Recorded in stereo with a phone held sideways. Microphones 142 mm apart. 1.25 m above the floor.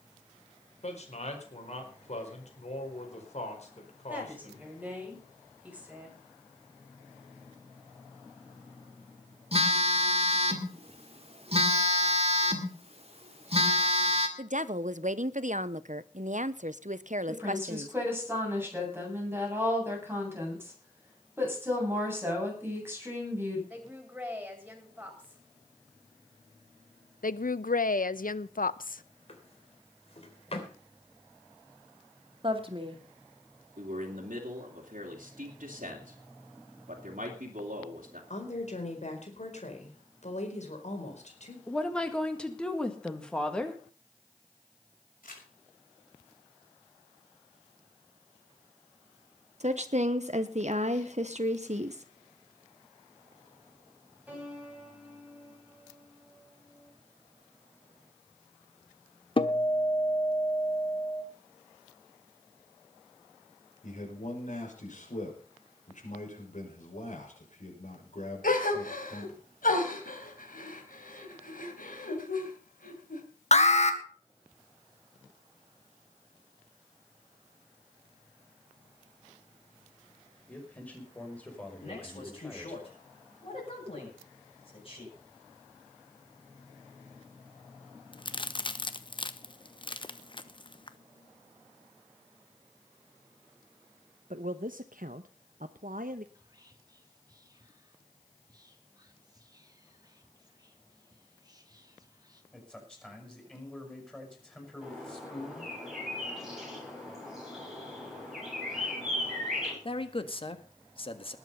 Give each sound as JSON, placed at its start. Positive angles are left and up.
{"t": 0.8, "sound": "a man speaking", "side_deg": 50, "distance_m": 4.5}
{"t": 4.1, "sound": "a woman speaking", "side_deg": -10, "distance_m": 7.0}
{"t": 9.5, "sound": "a phone buzzing", "side_deg": -45, "distance_m": 2.0}
{"t": 14.4, "sound": "a woman speaking", "side_deg": -60, "distance_m": 0.7}
{"t": 17.3, "sound": "a woman speaking", "side_deg": -15, "distance_m": 9.0}
{"t": 23.7, "sound": "a woman speaking", "side_deg": -10, "distance_m": 4.0}
{"t": 27.2, "sound": "a woman speaking", "side_deg": 80, "distance_m": 0.7}
{"t": 29.3, "sound": "a drawer", "side_deg": 45, "distance_m": 3.0}
{"t": 32.4, "sound": "a woman speaking", "side_deg": -40, "distance_m": 2.5}
{"t": 33.8, "sound": "a man speaking", "side_deg": -65, "distance_m": 3.0}
{"t": 38.3, "sound": "a woman speaking", "side_deg": 55, "distance_m": 4.5}
{"t": 41.7, "sound": "a woman speaking", "side_deg": 5, "distance_m": 1.8}
{"t": 45.2, "sound": "crumpling", "side_deg": 80, "distance_m": 6.0}
{"t": 49.6, "sound": "a woman speaking", "side_deg": -55, "distance_m": 1.0}
{"t": 54.3, "sound": "a piano", "side_deg": -10, "distance_m": 9.5}
{"t": 59.4, "sound": "a guitar", "side_deg": 40, "distance_m": 1.3}
{"t": 63.8, "sound": "a man speaking", "side_deg": 60, "distance_m": 6.5}
{"t": 68.4, "sound": "a gasp", "side_deg": 80, "distance_m": 3.5}
{"t": 73.5, "sound": "an alarm", "side_deg": 50, "distance_m": 1.5}
{"t": 80.5, "sound": "a man speaking", "side_deg": 10, "distance_m": 5.5}
{"t": 81.8, "sound": "a man speaking", "side_deg": 45, "distance_m": 7.0}
{"t": 88.1, "sound": "a crack", "side_deg": 35, "distance_m": 0.9}
{"t": 94.3, "sound": "a man speaking", "side_deg": -80, "distance_m": 0.8}
{"t": 96.3, "sound": "whispering", "side_deg": -25, "distance_m": 3.0}
{"t": 102.5, "sound": "a man speaking", "side_deg": 5, "distance_m": 6.5}
{"t": 104.8, "sound": "a bird", "side_deg": 0, "distance_m": 8.5}
{"t": 109.8, "sound": "a man speaking", "side_deg": 40, "distance_m": 1.5}